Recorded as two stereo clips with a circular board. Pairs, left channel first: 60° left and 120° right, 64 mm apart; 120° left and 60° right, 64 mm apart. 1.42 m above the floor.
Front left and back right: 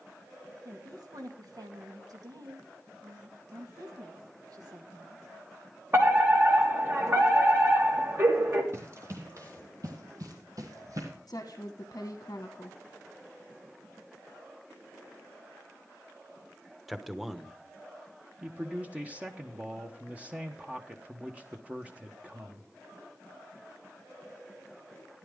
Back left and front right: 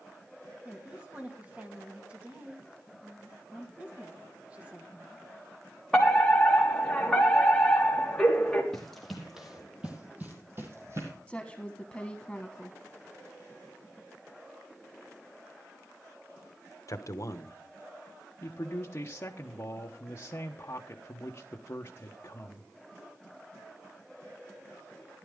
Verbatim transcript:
Hey, this wonderful ceremony today, uh, whose business? She said. Search reads the Penny Chronicle. Chapter one. He produced a second ball from the same pocket from which the first had come.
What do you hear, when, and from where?
0.7 s a woman speaking: 130° right, 2.5 m
5.9 s a fire alarm: 160° right, 2.5 m
8.7 s running footsteps: 160° right, 3 m; by 11.1 s 95° right, 3 m
11.3 s a woman speaking: 40° left, 1.6 m
16.9 s a man speaking: 150° left, 1.1 m
18.4 s a man speaking: 170° left, 1.0 m